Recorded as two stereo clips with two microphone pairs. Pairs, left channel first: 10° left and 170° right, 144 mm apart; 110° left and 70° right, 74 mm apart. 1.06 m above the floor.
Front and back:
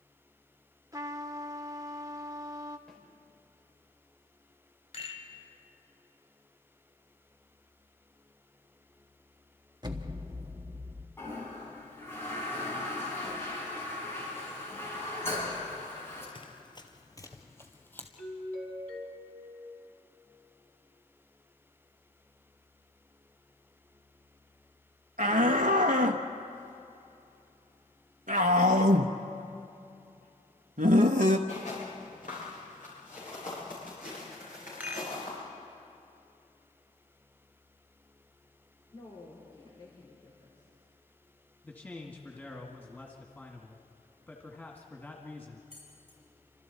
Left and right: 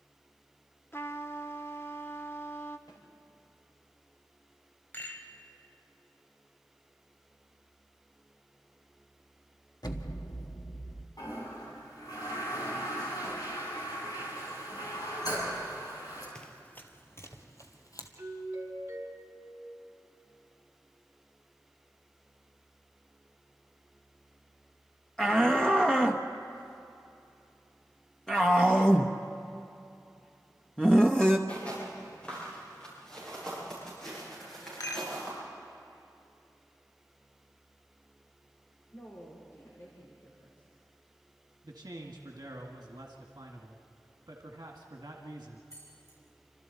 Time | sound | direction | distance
0.9 | a trumpet | 140° left | 0.8 m
2.9 | a snare drum | 95° left | 4.5 m
4.9 | a rattle | 50° left | 2 m
9.8 | an explosion | 130° left | 1.1 m
11.2 | a toilet flushing | 80° left | 6 m
16.4 | running footsteps | 40° left | 1.4 m
18.2 | a doorbell | 15° right | 3 m
25.2 | a shout | 170° right | 0.8 m
31.5 | footsteps | 40° left | 9 m
34.8 | a rattle | 115° left | 1.3 m
38.9 | a woman speaking | 60° left | 4 m
41.6 | a man speaking | 65° right | 1.8 m
45.7 | keys jangling | 145° left | 7.5 m